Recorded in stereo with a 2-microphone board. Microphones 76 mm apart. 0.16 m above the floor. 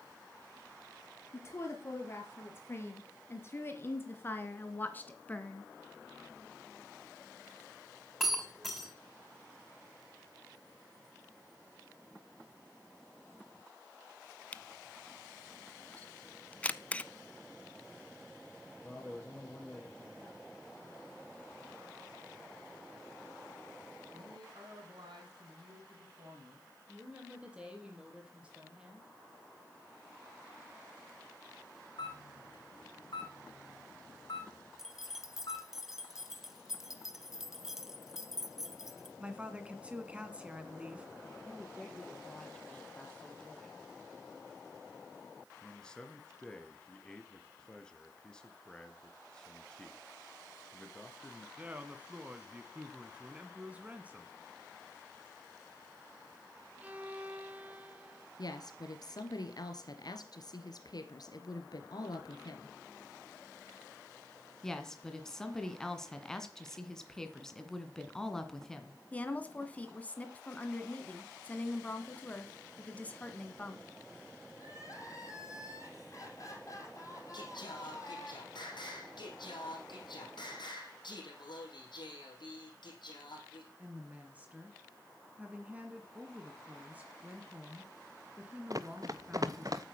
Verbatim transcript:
He tore the photograph from its frame and threw it into the fire and watched it burn. Well, there was only one way to find out. We are obliged to the music of the performer. Do you remember the day we motored from Stoneham? My father kept two accounts here, I believe. He was greatly obliged for his trustful boy. On the seventh day, he ate with pleasure a piece of bread with some tea. And the doctor... There on the floor is the equivalent to an emperor's ransom. Yes, but if somebody else had asked to see his papers, it would have been all up with him. Yes, but if somebody else had asked to see his papers, it would have been all up with him. The animal's four feet were snipped from under it neatly, sending the bronco to earth with a disheartening bump. Good job, good job, good job, good job. G O O D J O B, good job, good job. And the master, having handed over the clothes, went home, but he no longer found his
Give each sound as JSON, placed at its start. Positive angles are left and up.
{"t": 1.3, "sound": "a woman speaking", "side_deg": 35, "distance_m": 4.0}
{"t": 8.2, "sound": "breaking glass", "side_deg": 0, "distance_m": 5.5}
{"t": 14.5, "sound": "a camera shutter", "side_deg": 20, "distance_m": 0.6}
{"t": 18.8, "sound": "a man speaking", "side_deg": 10, "distance_m": 4.0}
{"t": 24.1, "sound": "a man speaking", "side_deg": -75, "distance_m": 5.5}
{"t": 26.9, "sound": "a woman speaking", "side_deg": -15, "distance_m": 4.5}
{"t": 32.0, "sound": "a camera shutter", "side_deg": 85, "distance_m": 4.0}
{"t": 34.8, "sound": "keys jangling", "side_deg": -5, "distance_m": 1.5}
{"t": 39.2, "sound": "a woman speaking", "side_deg": -15, "distance_m": 1.8}
{"t": 41.4, "sound": "a woman speaking", "side_deg": 15, "distance_m": 4.0}
{"t": 45.6, "sound": "a man speaking", "side_deg": 10, "distance_m": 2.0}
{"t": 51.6, "sound": "a man speaking", "side_deg": -20, "distance_m": 1.2}
{"t": 56.8, "sound": "a violin", "side_deg": -20, "distance_m": 1.0}
{"t": 58.4, "sound": "a woman speaking", "side_deg": 60, "distance_m": 2.5}
{"t": 64.6, "sound": "a woman speaking", "side_deg": 5, "distance_m": 1.9}
{"t": 69.1, "sound": "a woman speaking", "side_deg": 20, "distance_m": 1.6}
{"t": 74.5, "sound": "crying", "side_deg": 45, "distance_m": 4.0}
{"t": 77.3, "sound": "singing", "side_deg": 75, "distance_m": 4.5}
{"t": 83.8, "sound": "a woman speaking", "side_deg": -20, "distance_m": 1.5}
{"t": 88.7, "sound": "running footsteps", "side_deg": -50, "distance_m": 0.9}